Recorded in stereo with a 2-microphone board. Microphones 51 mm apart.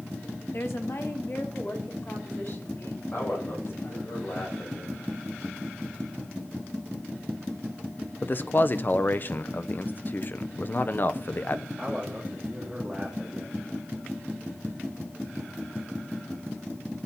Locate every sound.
0.5 s a woman speaking: 55° left (ahead or behind), 1.2 m; by 4.1 s 60° left (ahead or behind), 5.5 m
3.1 s a man speaking: 60° left (ahead or behind), 6.5 m
8.2 s a man speaking: 40° left (ahead or behind), 0.5 m
11.8 s a man speaking: 5° right (ahead or behind), 2.5 m